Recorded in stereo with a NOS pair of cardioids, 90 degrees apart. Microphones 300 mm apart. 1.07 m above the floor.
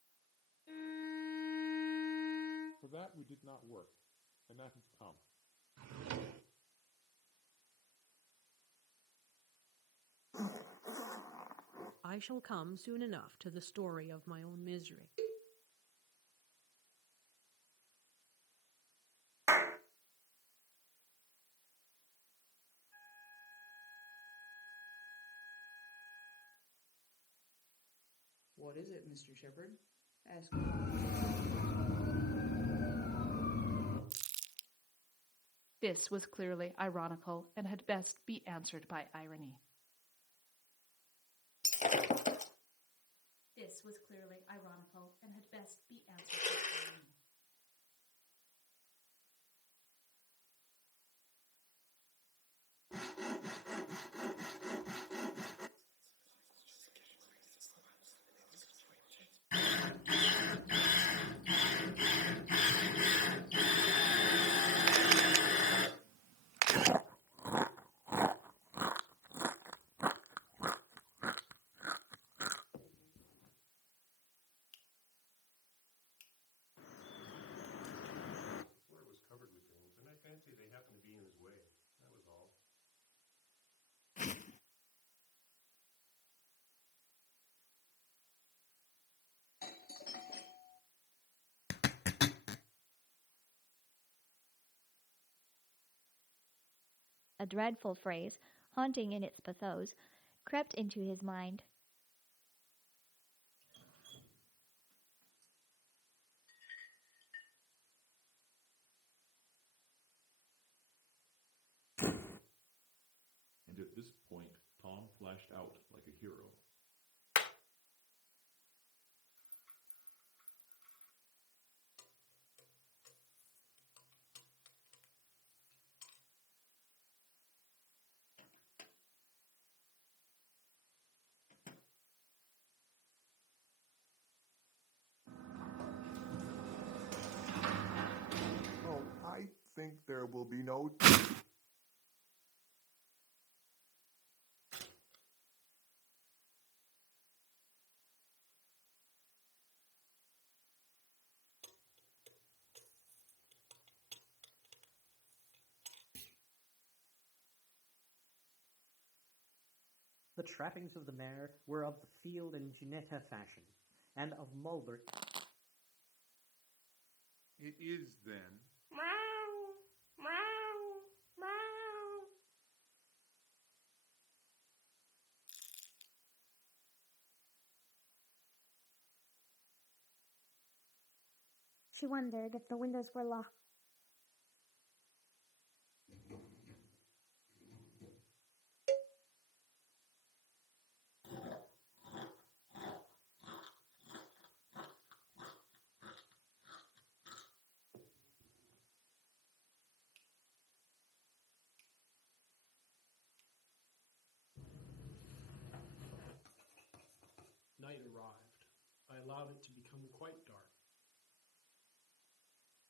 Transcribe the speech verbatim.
For that we did not work, and that has come. I shall come soon enough to the story of my own misery. What is it, Mister Shepherd? Ask me. This was clearly ironical and had best be answered by irony. This was clearly ironical and had best be answered by irony. They happened to be in his way. That was all. A dreadful phrase, haunting in its pathos, crept into his mind. And at this point, Tom flashed out like a hero. Oh, I think there will be no... The trappings of the mare were of the field and Ginetta fashion, and of Mulbert. It is, then. Meow, meow, meow. She wondered if the windows were locked. Night arrived. I allowed it to become quite dark.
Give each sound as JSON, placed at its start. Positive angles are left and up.
{"t": 0.7, "sound": "a violin", "azimuth_deg": 35, "distance_m": 5.5}
{"t": 2.8, "sound": "a man speaking", "azimuth_deg": 20, "distance_m": 1.4}
{"t": 5.8, "sound": "a drawer", "azimuth_deg": -60, "distance_m": 1.7}
{"t": 10.3, "sound": "a zipper", "azimuth_deg": 10, "distance_m": 3.0}
{"t": 12.0, "sound": "a woman speaking", "azimuth_deg": -55, "distance_m": 0.8}
{"t": 15.2, "sound": "a cowbell", "azimuth_deg": -60, "distance_m": 3.5}
{"t": 19.5, "sound": "a clap", "azimuth_deg": -10, "distance_m": 2.0}
{"t": 22.9, "sound": "a flute", "azimuth_deg": 10, "distance_m": 2.5}
{"t": 28.6, "sound": "a woman speaking", "azimuth_deg": 30, "distance_m": 3.0}
{"t": 30.5, "sound": "a siren", "azimuth_deg": 35, "distance_m": 9.5}
{"t": 34.1, "sound": "crumpling", "azimuth_deg": -65, "distance_m": 1.0}
{"t": 35.8, "sound": "a woman speaking", "azimuth_deg": -5, "distance_m": 1.4}
{"t": 41.6, "sound": "breaking glass", "azimuth_deg": 25, "distance_m": 2.5}
{"t": 43.6, "sound": "a woman speaking", "azimuth_deg": 35, "distance_m": 7.0}
{"t": 46.2, "sound": "crushing", "azimuth_deg": 25, "distance_m": 3.0}
{"t": 52.9, "sound": "sawing", "azimuth_deg": 0, "distance_m": 1.4}
{"t": 55.8, "sound": "whispering", "azimuth_deg": -40, "distance_m": 2.5}
{"t": 59.5, "sound": "a drill", "azimuth_deg": 25, "distance_m": 7.5}
{"t": 64.9, "sound": "a camera shutter", "azimuth_deg": -65, "distance_m": 0.9}
{"t": 66.7, "sound": "chewing", "azimuth_deg": -10, "distance_m": 1.0}
{"t": 72.7, "sound": "a finger snap", "azimuth_deg": 60, "distance_m": 1.7}
{"t": 76.8, "sound": "dripping", "azimuth_deg": 45, "distance_m": 1.3}
{"t": 78.7, "sound": "a man speaking", "azimuth_deg": 65, "distance_m": 5.5}
{"t": 84.2, "sound": "a whoosh", "azimuth_deg": 25, "distance_m": 0.6}
{"t": 89.6, "sound": "a doorbell", "azimuth_deg": 30, "distance_m": 2.5}
{"t": 91.7, "sound": "a zipper", "azimuth_deg": 35, "distance_m": 0.6}
{"t": 97.4, "sound": "a woman speaking", "azimuth_deg": -5, "distance_m": 0.6}
{"t": 103.6, "sound": "dripping", "azimuth_deg": -50, "distance_m": 3.5}
{"t": 106.5, "sound": "a clink", "azimuth_deg": 55, "distance_m": 8.5}
{"t": 112.0, "sound": "a camera shutter", "azimuth_deg": 10, "distance_m": 1.5}
{"t": 113.7, "sound": "a man speaking", "azimuth_deg": -55, "distance_m": 2.5}
{"t": 117.3, "sound": "hammering", "azimuth_deg": 45, "distance_m": 2.5}
{"t": 119.4, "sound": "a rattle", "azimuth_deg": 0, "distance_m": 3.0}
{"t": 122.0, "sound": "keys jangling", "azimuth_deg": 60, "distance_m": 4.0}
{"t": 128.4, "sound": "a microwave", "azimuth_deg": 25, "distance_m": 2.5}
{"t": 135.3, "sound": "a sliding door", "azimuth_deg": -65, "distance_m": 2.5}
{"t": 138.8, "sound": "a man speaking", "azimuth_deg": -10, "distance_m": 1.7}
{"t": 141.0, "sound": "a whoosh", "azimuth_deg": -65, "distance_m": 0.7}
{"t": 144.7, "sound": "tearing paper", "azimuth_deg": -45, "distance_m": 3.0}
{"t": 151.6, "sound": "keys jangling", "azimuth_deg": -20, "distance_m": 3.5}
{"t": 156.2, "sound": "a clunk", "azimuth_deg": -30, "distance_m": 2.0}
{"t": 160.4, "sound": "a man speaking", "azimuth_deg": -10, "distance_m": 1.7}
{"t": 165.1, "sound": "a pop", "azimuth_deg": -15, "distance_m": 0.8}
{"t": 167.6, "sound": "a man speaking", "azimuth_deg": -50, "distance_m": 1.7}
{"t": 168.9, "sound": "a cat meowing", "azimuth_deg": -5, "distance_m": 2.0}
{"t": 175.5, "sound": "crumpling", "azimuth_deg": 40, "distance_m": 4.0}
{"t": 181.9, "sound": "a woman speaking", "azimuth_deg": 10, "distance_m": 1.0}
{"t": 186.1, "sound": "a drawer", "azimuth_deg": 35, "distance_m": 9.5}
{"t": 188.9, "sound": "a cowbell", "azimuth_deg": -35, "distance_m": 0.6}
{"t": 191.2, "sound": "chewing", "azimuth_deg": 35, "distance_m": 7.0}
{"t": 197.9, "sound": "a finger snap", "azimuth_deg": -70, "distance_m": 3.0}
{"t": 204.6, "sound": "footsteps", "azimuth_deg": 55, "distance_m": 4.0}
{"t": 206.4, "sound": "writing", "azimuth_deg": 35, "distance_m": 8.0}
{"t": 207.8, "sound": "a man speaking", "azimuth_deg": 50, "distance_m": 4.5}